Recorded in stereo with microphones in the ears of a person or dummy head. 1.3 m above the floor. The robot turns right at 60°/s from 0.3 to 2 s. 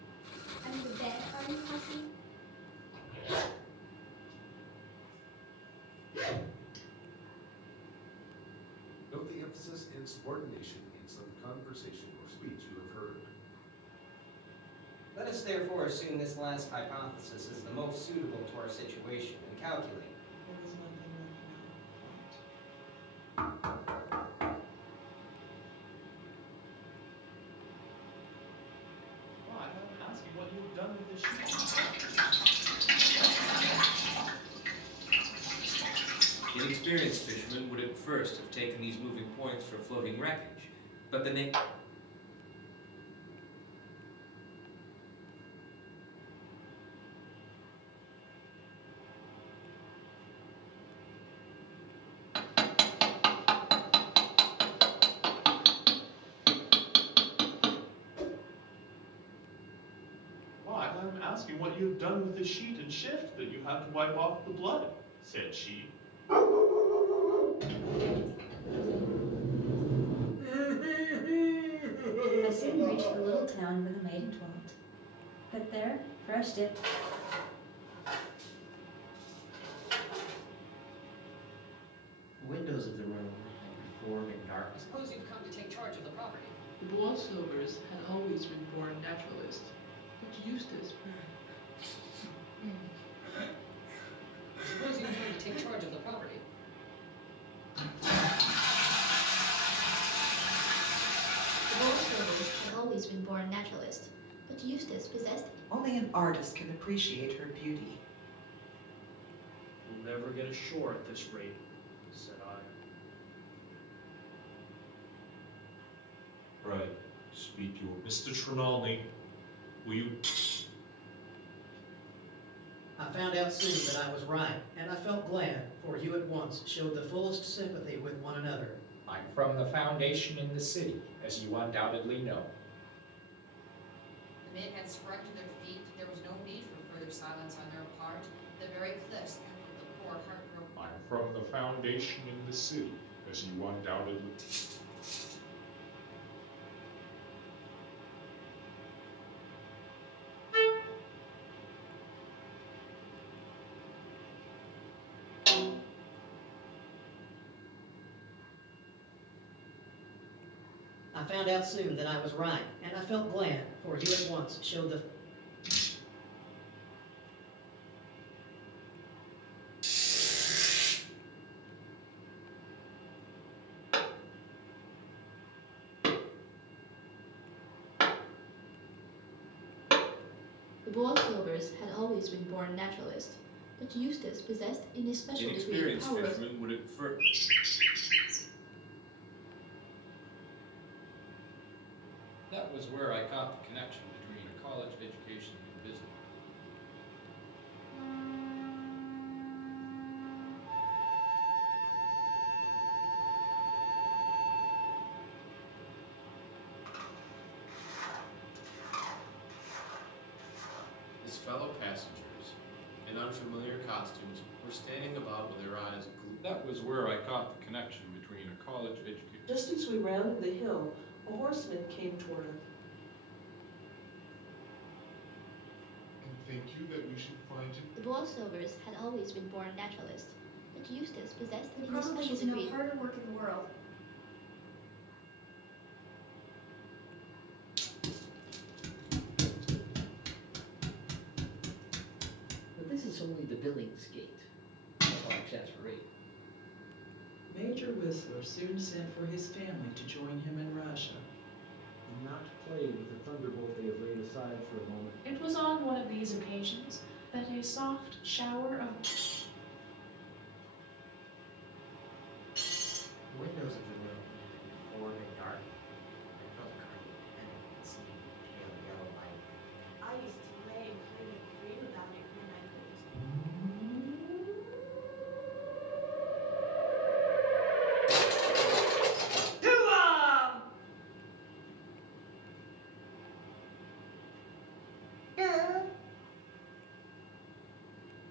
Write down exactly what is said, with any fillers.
And the bed, are you fussy? Note the emphasis and subordination in some conversation or speech you have heard. Let us therefore assume this last hypothesis is the most suitable to our situation and calculate. There is one thing left now. Plot. Well, I haven't asked you what you have done with the sheep. The inexperienced fisherman would at first have taken these moving points for floating wreckage, but the na- Why, I am asking what you have done with the sheet and shift that you have to wipe off the blood, said she. I soon reached the little town where the maiden dwelt. But there, fresh dip. The windows of the room had been formed in darkness. I suppose you've come to take charge of the property. The Bolsovers had always been born naturalists, but Eustace... I suppose you've come to take charge of the property. The Bolsovers had always been born naturalists, but Eustace possessed... Only an artist can appreciate her beauty. We'll never get ashore at this rate, said I. Pray, speak your... Mister Trelawney, will you... I found out soon that I was right, and I felt glad, for you at once showed the fullest sympathy with one another. I'm from the Foundation in the city, as you undoubtedly know. The men had sprung to their feet. There was no need for further silence on their part. The very cliffs echoed the poor heartbroken... I'm from the Foundation in the city, as you undoubtedly... I found out soon that I was right, and I felt glad, for you at once showed the... The Bolsovers had always been born naturalists, but Eustace possessed in a special degree the power of... Would it fir- That was where I caught the connection between a college education and business. His fellow passengers, in unfamiliar costumes, were standing about with their eyes glued. That was where I caught the connection between a college education. Just as we rounded the hill, a horseman came toward us. And think you that we should find him? The Bolsovers had always been born naturalists, but Eustace possessed in a special degree... There probably is no harder work in the world. But this is only the Billingsgate. Don't want to exasperate. Major Whistler soon sent for his family to join him in Russia. Do not play with the thunderbolt they have laid aside for a moment. It was on one of these occasions that a soft shower of... The windows of the room had been formed in dark. I felt a kind of panic at seeing the pale yellow light. I used to lay and kind of dream about it when I couldn't.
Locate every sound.
0.6 s a woman speaking: 120° left, 1.1 m; by 2.1 s 160° right, 1.1 m
2.9 s a zipper: 20° left (ahead or behind), 1.0 m
9.1 s a man speaking: 20° left (ahead or behind), 1.4 m
15.2 s a man speaking: 15° right (ahead or behind), 1.6 m
20.5 s a woman speaking: 40° right (ahead or behind), 1.0 m
23.4 s knocking: 30° right (ahead or behind), 1.1 m
29.4 s a man speaking: 35° right (ahead or behind), 1.0 m
31.2 s dripping: 30° left (ahead or behind), 0.9 m
36.5 s a man speaking: 60° left (ahead or behind), 0.8 m
41.5 s a clap: 60° right (ahead or behind), 1.1 m
52.4 s hammering: 35° right (ahead or behind), 0.5 m
58.2 s a whoosh: 10° left (ahead or behind), 1.3 m
60.6 s a man speaking: 30° right (ahead or behind), 1.3 m
66.3 s a dog barking: 35° right (ahead or behind), 1.6 m
67.6 s a sliding door: 10° left (ahead or behind), 1.6 m
70.4 s laughter: 30° right (ahead or behind), 0.7 m
72.4 s a woman speaking: 30° left (ahead or behind), 1.1 m
76.8 s a rattle: 30° right (ahead or behind), 1.4 m
82.4 s a man speaking: 20° left (ahead or behind), 1.3 m
84.7 s a man speaking: 20° right (ahead or behind), 1.5 m
86.8 s a woman speaking: 55° left (ahead or behind), 0.5 m
91.0 s crying: 50° right (ahead or behind), 0.9 m
94.6 s a man speaking: 50° right (ahead or behind), 0.8 m
97.8 s a toilet flushing: 80° left, 0.5 m
101.7 s a woman speaking: 75° right (ahead or behind), 0.9 m
105.7 s a woman speaking: 10° right (ahead or behind), 1.2 m
109.8 s a man speaking: 10° right (ahead or behind), 1.2 m
116.6 s a man speaking: 20° right (ahead or behind), 1.7 m
118.0 s a man speaking: 55° left (ahead or behind), 0.7 m
120.2 s cutlery clinking: 50° right (ahead or behind), 0.9 m
123.0 s a man speaking: 30° right (ahead or behind), 1.3 m
129.1 s a man speaking: 45° right (ahead or behind), 1.2 m
134.4 s a woman speaking: 30° right (ahead or behind), 1.7 m
140.8 s a man speaking: 75° right (ahead or behind), 0.6 m
144.4 s cutlery clinking: 30° right (ahead or behind), 1.3 m
150.5 s a trumpet: 15° left (ahead or behind), 1.7 m
155.5 s a snare drum: 25° right (ahead or behind), 1.6 m
161.1 s a man speaking: 30° right (ahead or behind), 0.7 m
164.0 s dripping: 20° left (ahead or behind), 0.6 m
169.8 s a squeak: 65° right (ahead or behind), 0.8 m
173.9 s a clap: 35° right (ahead or behind), 0.9 m
180.9 s a woman speaking: 20° right (ahead or behind), 0.7 m
185.4 s a man speaking: 20° right (ahead or behind), 0.8 m
187.2 s a bird: 5° left (ahead or behind), 1.7 m
192.5 s a man speaking: 40° right (ahead or behind), 0.6 m
197.9 s a flute: 20° right (ahead or behind), 0.8 m
200.7 s a flute: centre (ahead or behind), 1.0 m
206.8 s a zipper: 45° left (ahead or behind), 0.6 m
211.2 s a man speaking: 20° left (ahead or behind), 0.7 m
216.4 s a man speaking: centre (ahead or behind), 0.6 m
219.5 s a woman speaking: 25° right (ahead or behind), 1.5 m
226.2 s a man speaking: 5° left (ahead or behind), 1.1 m
228.0 s a woman speaking: 10° right (ahead or behind), 0.5 m
231.8 s a woman speaking: 50° right (ahead or behind), 1.3 m
237.8 s tape being pulled: 70° right (ahead or behind), 0.7 m
242.8 s a man speaking: 10° right (ahead or behind), 0.9 m
245.0 s crushing: 20° left (ahead or behind), 0.6 m
247.5 s a woman speaking: 40° left (ahead or behind), 0.7 m
252.1 s a man speaking: 35° right (ahead or behind), 0.5 m
255.2 s a woman speaking: 40° right (ahead or behind), 1.5 m
259.0 s cutlery clinking: 25° left (ahead or behind), 0.8 m
263.3 s a man speaking: 10° left (ahead or behind), 1.5 m
270.0 s a woman speaking: 60° right (ahead or behind), 0.9 m
273.1 s a whoosh: 5° left (ahead or behind), 0.7 m
278.1 s a drawer: 45° left (ahead or behind), 0.5 m
279.6 s a shout: 55° right (ahead or behind), 1.0 m
285.4 s a child speaking: 25° right (ahead or behind), 0.5 m